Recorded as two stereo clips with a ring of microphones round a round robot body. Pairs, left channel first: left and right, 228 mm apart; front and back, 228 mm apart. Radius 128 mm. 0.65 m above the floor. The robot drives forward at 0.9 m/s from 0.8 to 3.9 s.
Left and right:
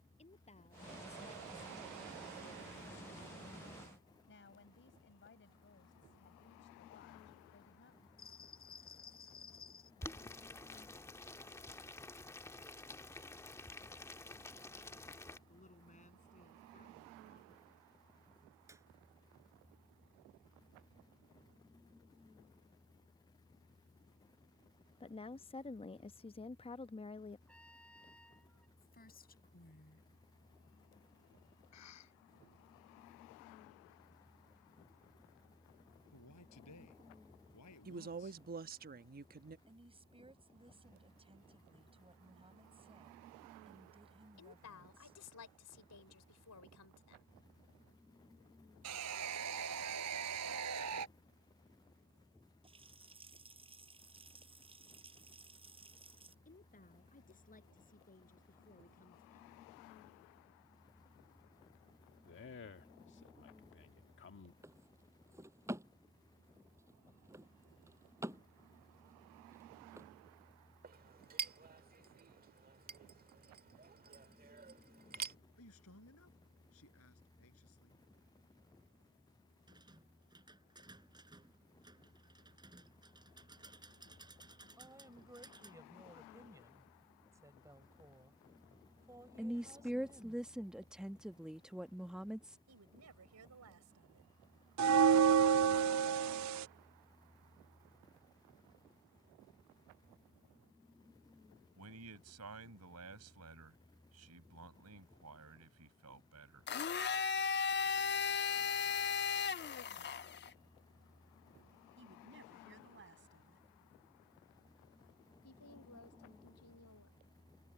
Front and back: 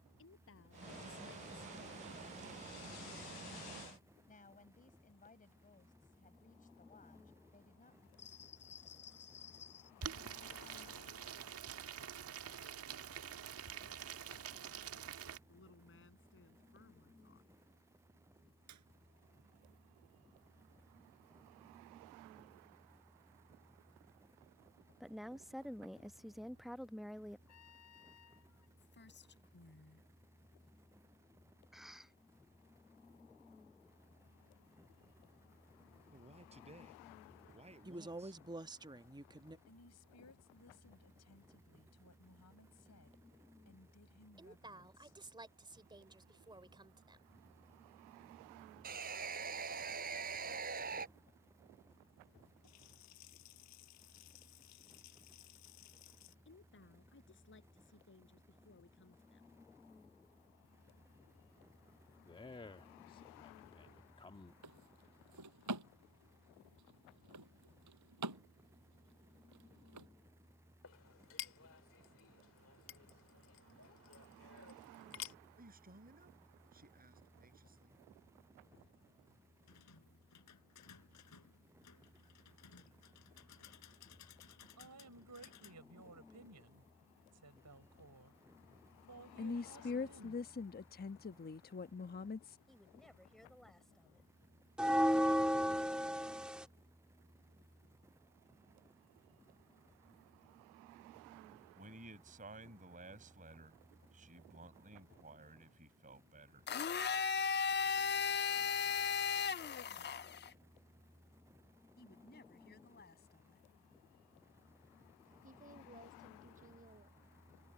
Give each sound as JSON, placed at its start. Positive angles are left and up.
{"t": 0.2, "sound": "a woman speaking", "azimuth_deg": 30}
{"t": 4.3, "sound": "a woman speaking", "azimuth_deg": 55}
{"t": 8.2, "sound": "a bell", "azimuth_deg": 40}
{"t": 10.0, "sound": "boiling", "azimuth_deg": 170}
{"t": 15.5, "sound": "a woman speaking", "azimuth_deg": 30}
{"t": 18.7, "sound": "a clap", "azimuth_deg": -170}
{"t": 25.0, "sound": "a woman speaking", "azimuth_deg": 90}
{"t": 27.5, "sound": "a trumpet", "azimuth_deg": 5}
{"t": 28.8, "sound": "a woman speaking", "azimuth_deg": 40}
{"t": 31.7, "sound": "a cough", "azimuth_deg": 90}
{"t": 36.1, "sound": "a man speaking", "azimuth_deg": 115}
{"t": 37.9, "sound": "a woman speaking", "azimuth_deg": -115}
{"t": 39.7, "sound": "a woman speaking", "azimuth_deg": -25}
{"t": 44.4, "sound": "a woman speaking", "azimuth_deg": 110}
{"t": 48.8, "sound": "sawing", "azimuth_deg": -120}
{"t": 52.6, "sound": "a running tap", "azimuth_deg": -25}
{"t": 56.5, "sound": "a woman speaking", "azimuth_deg": 35}
{"t": 62.3, "sound": "a man speaking", "azimuth_deg": 65}
{"t": 64.6, "sound": "a drawer", "azimuth_deg": -170}
{"t": 70.8, "sound": "a clink", "azimuth_deg": -40}
{"t": 75.6, "sound": "a man speaking", "azimuth_deg": 130}
{"t": 79.7, "sound": "a rattle", "azimuth_deg": -20}
{"t": 84.8, "sound": "a woman speaking", "azimuth_deg": -170}
{"t": 89.4, "sound": "a woman speaking", "azimuth_deg": -5}
{"t": 92.7, "sound": "a woman speaking", "azimuth_deg": -90}
{"t": 94.8, "sound": "a bell", "azimuth_deg": -95}
{"t": 101.8, "sound": "a man speaking", "azimuth_deg": -120}
{"t": 106.7, "sound": "a blender", "azimuth_deg": 45}
{"t": 112.0, "sound": "a woman speaking", "azimuth_deg": -55}
{"t": 115.4, "sound": "a woman speaking", "azimuth_deg": 125}